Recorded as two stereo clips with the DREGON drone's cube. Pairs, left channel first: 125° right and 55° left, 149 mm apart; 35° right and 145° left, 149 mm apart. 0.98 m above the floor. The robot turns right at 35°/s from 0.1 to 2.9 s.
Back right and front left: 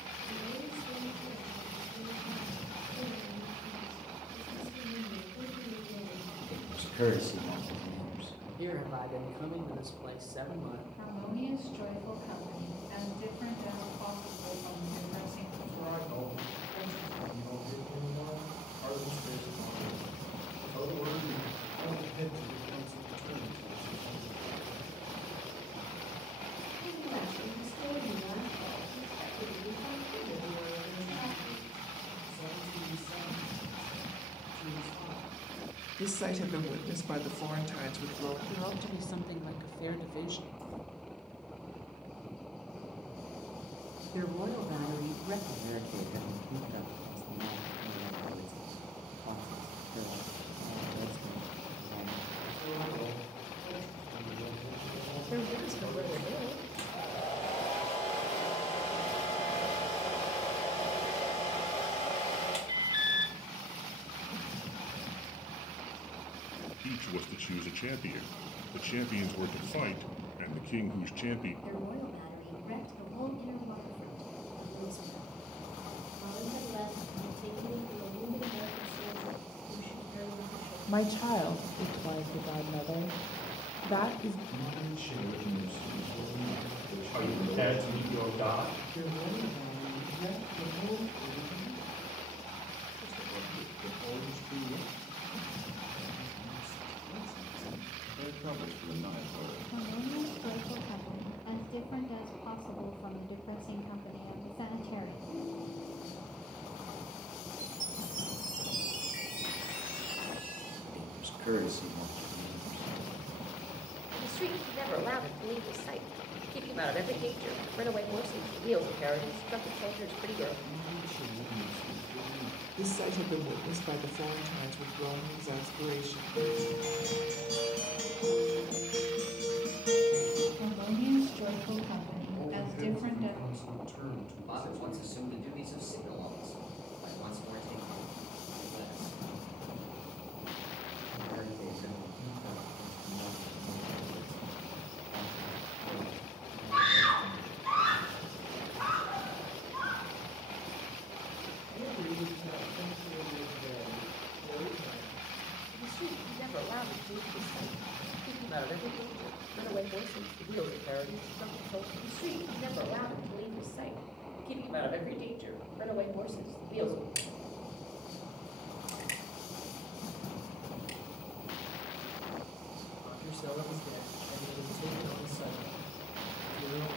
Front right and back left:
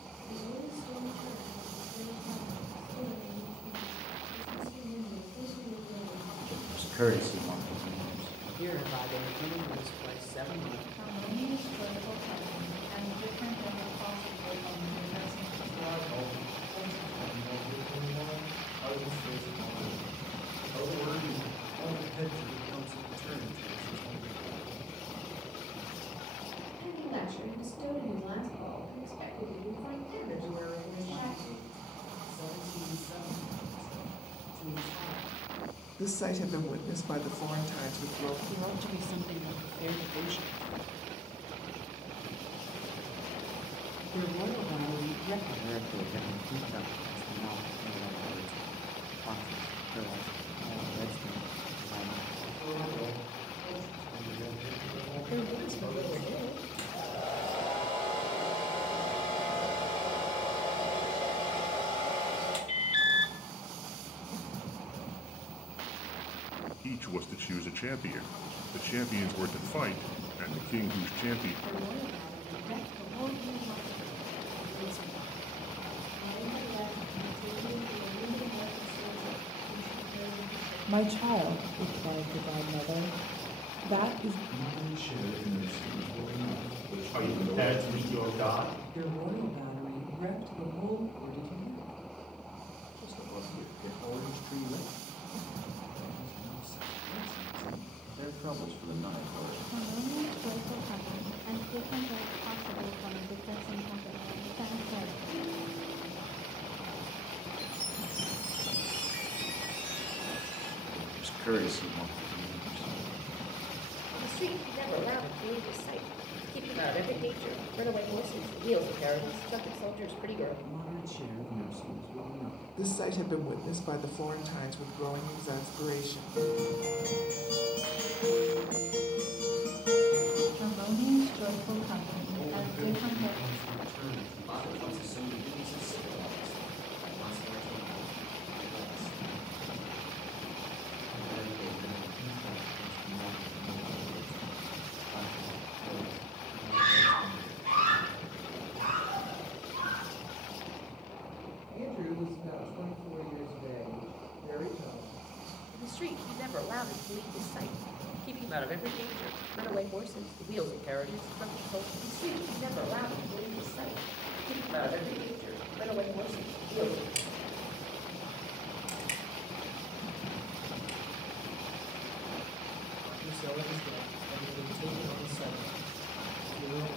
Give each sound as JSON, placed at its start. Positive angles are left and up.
{"t": 0.3, "sound": "a woman speaking", "azimuth_deg": 165, "distance_m": 4.5}
{"t": 6.4, "sound": "a man speaking", "azimuth_deg": -140, "distance_m": 0.9}
{"t": 8.6, "sound": "a man speaking", "azimuth_deg": 10, "distance_m": 1.0}
{"t": 11.0, "sound": "a woman speaking", "azimuth_deg": -125, "distance_m": 5.5}
{"t": 15.6, "sound": "a man speaking", "azimuth_deg": -125, "distance_m": 5.5}
{"t": 21.8, "sound": "a man speaking", "azimuth_deg": 80, "distance_m": 1.4}
{"t": 26.8, "sound": "a woman speaking", "azimuth_deg": -80, "distance_m": 2.5}
{"t": 30.3, "sound": "a man speaking", "azimuth_deg": -120, "distance_m": 3.5}
{"t": 36.0, "sound": "a woman speaking", "azimuth_deg": -25, "distance_m": 0.8}
{"t": 38.5, "sound": "a woman speaking", "azimuth_deg": 175, "distance_m": 0.7}
{"t": 40.6, "sound": "tearing paper", "azimuth_deg": -135, "distance_m": 4.5}
{"t": 44.1, "sound": "a woman speaking", "azimuth_deg": 0, "distance_m": 1.0}
{"t": 45.5, "sound": "a man speaking", "azimuth_deg": 40, "distance_m": 0.9}
{"t": 52.4, "sound": "a man speaking", "azimuth_deg": -100, "distance_m": 5.0}
{"t": 55.3, "sound": "a woman speaking", "azimuth_deg": -30, "distance_m": 0.9}
{"t": 56.7, "sound": "a hair dryer", "azimuth_deg": -85, "distance_m": 2.5}
{"t": 62.7, "sound": "an alarm", "azimuth_deg": -5, "distance_m": 0.7}
{"t": 66.8, "sound": "a man speaking", "azimuth_deg": -105, "distance_m": 0.5}
{"t": 71.6, "sound": "a woman speaking", "azimuth_deg": -130, "distance_m": 1.8}
{"t": 76.2, "sound": "a woman speaking", "azimuth_deg": 160, "distance_m": 2.5}
{"t": 80.9, "sound": "a woman speaking", "azimuth_deg": 180, "distance_m": 0.8}
{"t": 84.5, "sound": "a man speaking", "azimuth_deg": -120, "distance_m": 3.0}
{"t": 87.1, "sound": "a man speaking", "azimuth_deg": -140, "distance_m": 3.5}
{"t": 88.9, "sound": "a woman speaking", "azimuth_deg": -155, "distance_m": 2.5}
{"t": 91.2, "sound": "a man speaking", "azimuth_deg": -85, "distance_m": 0.9}
{"t": 98.1, "sound": "a man speaking", "azimuth_deg": 95, "distance_m": 1.0}
{"t": 99.7, "sound": "a woman speaking", "azimuth_deg": -165, "distance_m": 0.5}
{"t": 105.3, "sound": "a ringtone", "azimuth_deg": -100, "distance_m": 5.0}
{"t": 107.6, "sound": "a chime", "azimuth_deg": -110, "distance_m": 3.5}
{"t": 110.8, "sound": "a man speaking", "azimuth_deg": 55, "distance_m": 0.9}
{"t": 114.1, "sound": "a woman speaking", "azimuth_deg": -40, "distance_m": 1.1}
{"t": 120.6, "sound": "a man speaking", "azimuth_deg": 95, "distance_m": 0.9}
{"t": 122.8, "sound": "a woman speaking", "azimuth_deg": 20, "distance_m": 0.9}
{"t": 126.3, "sound": "a guitar", "azimuth_deg": -110, "distance_m": 1.9}
{"t": 130.6, "sound": "a woman speaking", "azimuth_deg": 90, "distance_m": 1.3}
{"t": 132.3, "sound": "a man speaking", "azimuth_deg": -135, "distance_m": 3.0}
{"t": 134.5, "sound": "a man speaking", "azimuth_deg": -125, "distance_m": 4.0}
{"t": 141.1, "sound": "a man speaking", "azimuth_deg": -120, "distance_m": 3.0}
{"t": 146.7, "sound": "a scream", "azimuth_deg": 145, "distance_m": 3.0}
{"t": 151.7, "sound": "a woman speaking", "azimuth_deg": -145, "distance_m": 4.0}
{"t": 155.7, "sound": "a woman speaking", "azimuth_deg": -125, "distance_m": 0.7}
{"t": 161.9, "sound": "a woman speaking", "azimuth_deg": -145, "distance_m": 1.9}
{"t": 167.2, "sound": "a crack", "azimuth_deg": 170, "distance_m": 3.0}
{"t": 173.0, "sound": "a man speaking", "azimuth_deg": -160, "distance_m": 1.6}